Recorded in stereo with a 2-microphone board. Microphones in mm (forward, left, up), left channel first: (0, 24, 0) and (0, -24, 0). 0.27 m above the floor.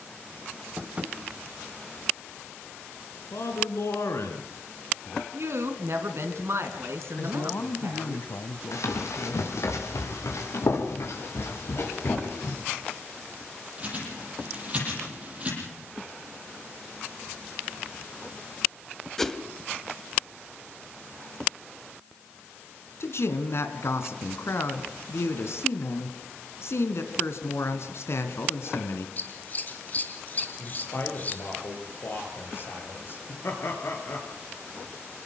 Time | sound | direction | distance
0.8 | tapping | 25° right (ahead or behind) | 1.3 m
3.3 | a man speaking | 70° left (ahead or behind) | 3 m
5.3 | a woman speaking | 60° right (ahead or behind) | 3.5 m
7.2 | a man speaking | 55° left (ahead or behind) | 1.5 m
8.7 | running footsteps | 80° left | 5.5 m
13.8 | a bird | 25° right (ahead or behind) | 9.5 m
19.2 | a whoosh | 5° left (ahead or behind) | 1.3 m
23.0 | a man speaking | 60° left (ahead or behind) | 2.5 m
29.2 | scissors | 35° left (ahead or behind) | 2.5 m
30.6 | a man speaking | 50° left (ahead or behind) | 6 m
33.4 | laughter | 55° left (ahead or behind) | 3.5 m